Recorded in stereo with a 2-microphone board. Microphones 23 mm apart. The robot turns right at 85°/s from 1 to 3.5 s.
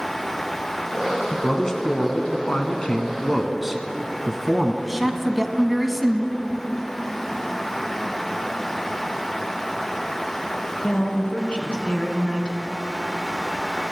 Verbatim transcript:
The brothers quarreled, and finally came to blows. The former shan't forget me very soon. There are merchants here at night.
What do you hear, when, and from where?
1.3 s a man speaking: 5° right, 1.4 m; by 4.7 s straight behind, 1.4 m
4.8 s a woman speaking: centre (ahead or behind), 1.2 m
10.8 s a woman speaking: 55° left (ahead or behind), 2 m